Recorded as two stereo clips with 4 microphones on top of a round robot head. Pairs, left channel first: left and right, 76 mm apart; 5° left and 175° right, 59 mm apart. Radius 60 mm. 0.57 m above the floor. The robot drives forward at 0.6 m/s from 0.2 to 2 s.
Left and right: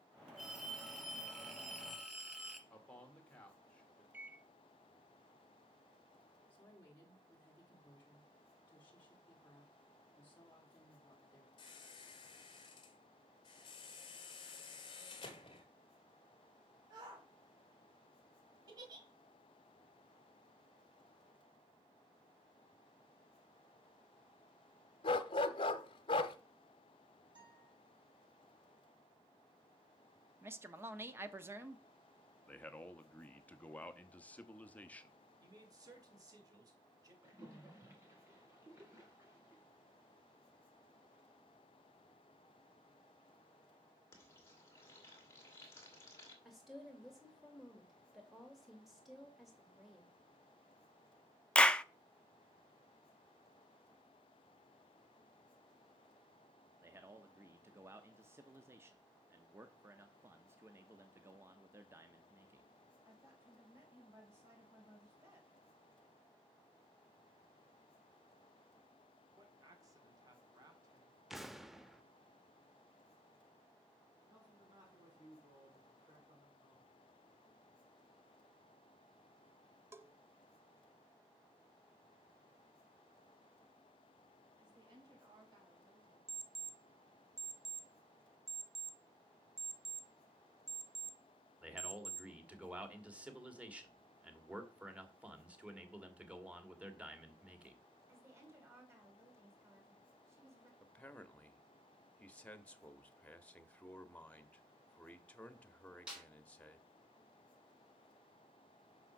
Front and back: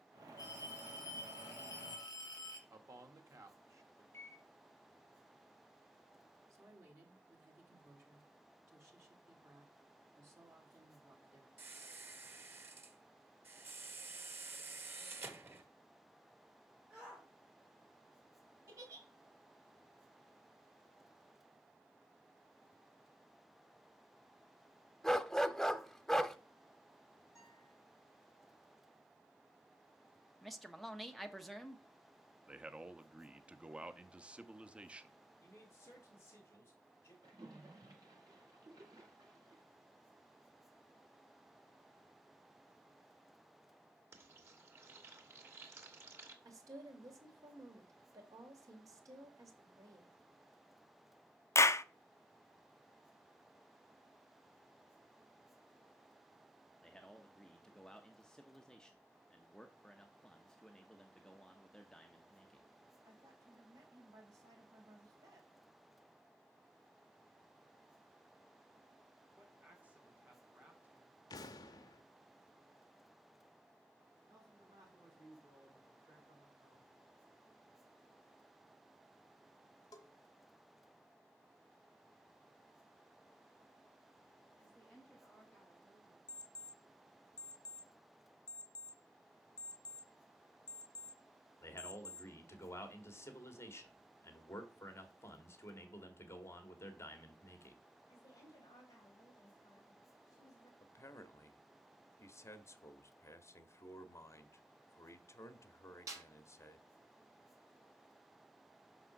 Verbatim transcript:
Upon the couch. So I waited with heavy composure till she should be brought, as so often without fail. Mister Maloney, I presume? They had all agreed to go out into civilization. You made certain sigils, Jim. I stood and listened for a moment, but all seemed still as the grave. They had all agreed to go out into civilization and work for enough funds to enable them to go on with their diamond making. I thought you had met him by the side of my mother's bed. What accident has wrapped him? Nothing the matter with you, Lord. Cramp on my tongue. As they entered our gallery, they had all agreed to go out into civilization and work for enough funds to enable them to go on with their diamond making. As they entered Argyle buildings, however, she was... Apparently, he sensed what was passing through her mind, for he turned to her again and said,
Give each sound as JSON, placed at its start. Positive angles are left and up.
{"t": 0.4, "sound": "a phone ringing", "azimuth_deg": -5, "distance_m": 3.0}
{"t": 2.7, "sound": "a man speaking", "azimuth_deg": 165, "distance_m": 1.5}
{"t": 4.1, "sound": "a microwave", "azimuth_deg": -30, "distance_m": 0.7}
{"t": 6.5, "sound": "a woman speaking", "azimuth_deg": 155, "distance_m": 1.6}
{"t": 11.6, "sound": "a squeak", "azimuth_deg": 135, "distance_m": 1.5}
{"t": 16.9, "sound": "a shout", "azimuth_deg": -100, "distance_m": 2.0}
{"t": 18.7, "sound": "a giggle", "azimuth_deg": -130, "distance_m": 1.7}
{"t": 25.0, "sound": "a dog barking", "azimuth_deg": 85, "distance_m": 0.7}
{"t": 27.4, "sound": "a guitar", "azimuth_deg": -90, "distance_m": 5.0}
{"t": 30.4, "sound": "a man speaking", "azimuth_deg": -90, "distance_m": 0.9}
{"t": 32.5, "sound": "a man speaking", "azimuth_deg": 140, "distance_m": 0.8}
{"t": 35.4, "sound": "a man speaking", "azimuth_deg": -55, "distance_m": 2.5}
{"t": 37.2, "sound": "a splash", "azimuth_deg": -155, "distance_m": 2.5}
{"t": 44.1, "sound": "frying", "azimuth_deg": 145, "distance_m": 2.0}
{"t": 46.5, "sound": "a woman speaking", "azimuth_deg": 180, "distance_m": 2.5}
{"t": 51.5, "sound": "a clap", "azimuth_deg": 15, "distance_m": 0.6}
{"t": 56.8, "sound": "a man speaking", "azimuth_deg": -70, "distance_m": 0.8}
{"t": 63.0, "sound": "a woman speaking", "azimuth_deg": -150, "distance_m": 2.5}
{"t": 69.4, "sound": "a man speaking", "azimuth_deg": -115, "distance_m": 2.0}
{"t": 71.3, "sound": "an explosion", "azimuth_deg": 0, "distance_m": 0.6}
{"t": 74.3, "sound": "a man speaking", "azimuth_deg": -140, "distance_m": 4.5}
{"t": 79.9, "sound": "a bell", "azimuth_deg": -30, "distance_m": 0.7}
{"t": 84.6, "sound": "a woman speaking", "azimuth_deg": -80, "distance_m": 4.0}
{"t": 86.3, "sound": "an alarm clock", "azimuth_deg": 0, "distance_m": 1.0}
{"t": 91.6, "sound": "a man speaking", "azimuth_deg": -20, "distance_m": 1.7}
{"t": 98.1, "sound": "a woman speaking", "azimuth_deg": -35, "distance_m": 3.0}
{"t": 100.8, "sound": "a man speaking", "azimuth_deg": 20, "distance_m": 0.9}
{"t": 106.1, "sound": "a snare drum", "azimuth_deg": -165, "distance_m": 2.5}